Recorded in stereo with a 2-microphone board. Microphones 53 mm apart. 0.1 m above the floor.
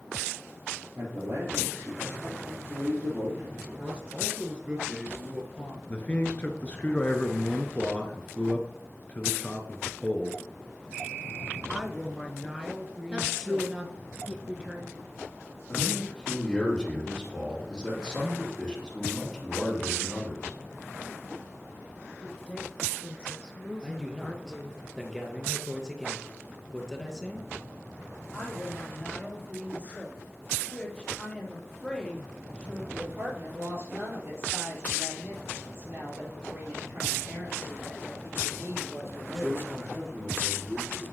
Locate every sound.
0.9 s a man speaking: 50° right (ahead or behind), 5 m
3.6 s a man speaking: 20° right (ahead or behind), 1.5 m
5.9 s a man speaking: 30° left (ahead or behind), 1.2 m
11.7 s a woman speaking: 10° right (ahead or behind), 1.2 m
13.1 s a woman speaking: 20° right (ahead or behind), 1.4 m
15.7 s a man speaking: 5° left (ahead or behind), 4.5 m
22.2 s a woman speaking: 20° left (ahead or behind), 1.1 m
23.8 s a man speaking: 5° left (ahead or behind), 1.9 m
28.3 s a woman speaking: 15° left (ahead or behind), 3 m
32.9 s a woman speaking: 50° right (ahead or behind), 3.5 m
39.3 s a man speaking: centre (ahead or behind), 3.5 m